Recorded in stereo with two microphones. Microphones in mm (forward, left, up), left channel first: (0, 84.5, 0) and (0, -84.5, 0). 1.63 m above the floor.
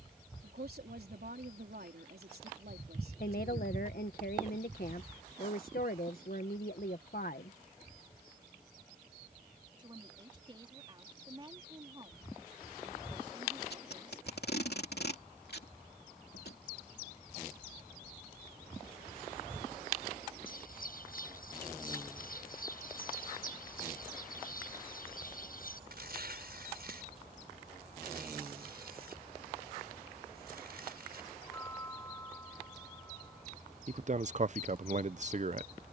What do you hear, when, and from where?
0.4 s a woman speaking: 70° right (ahead or behind)
3.2 s a woman speaking: 65° left (ahead or behind)
9.8 s a woman speaking: 30° right (ahead or behind)
13.7 s tape being pulled: 80° left
20.5 s a bird: 60° left (ahead or behind)
25.9 s tearing paper: 70° right (ahead or behind)
31.3 s a chime: 15° left (ahead or behind)
33.9 s a man speaking: 45° right (ahead or behind)